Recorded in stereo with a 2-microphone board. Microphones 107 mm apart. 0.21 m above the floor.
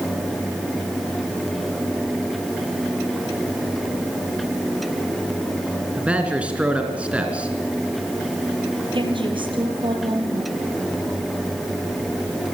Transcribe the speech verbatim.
The badger strode up the steps. Genji stood for a moment.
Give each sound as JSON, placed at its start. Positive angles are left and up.
{"t": 6.0, "sound": "a man speaking", "side_deg": -10, "distance_m": 3.5}
{"t": 8.9, "sound": "a woman speaking", "side_deg": -50, "distance_m": 5.5}